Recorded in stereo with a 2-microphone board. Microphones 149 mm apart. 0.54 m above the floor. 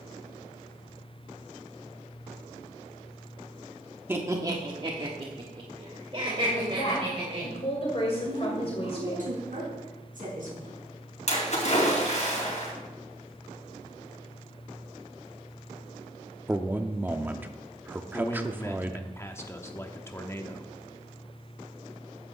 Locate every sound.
4.1 s laughter: 15° right (ahead or behind), 1.1 m; by 7.5 s 35° right (ahead or behind), 3.5 m
6.5 s a woman speaking: 40° left (ahead or behind), 2.5 m
8.2 s a woman speaking: 65° right (ahead or behind), 4.5 m
11.3 s a splash: 50° left (ahead or behind), 3.5 m
16.5 s a man speaking: 15° right (ahead or behind), 0.6 m
18.1 s a man speaking: 20° left (ahead or behind), 0.8 m